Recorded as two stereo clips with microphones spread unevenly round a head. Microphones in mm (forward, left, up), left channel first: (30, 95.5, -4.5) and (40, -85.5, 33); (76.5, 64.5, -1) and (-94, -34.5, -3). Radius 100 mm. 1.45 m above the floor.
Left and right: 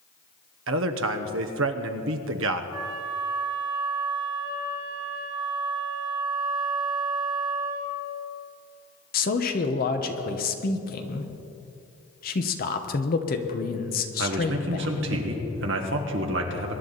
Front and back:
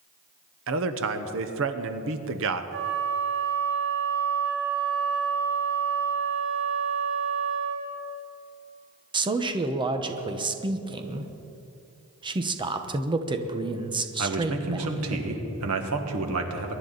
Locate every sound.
0.7 s a man speaking: 120° right, 1.0 m
2.7 s a flute: 165° right, 5 m
9.1 s a man speaking: 140° left, 1.1 m
14.2 s a man speaking: 125° right, 1.7 m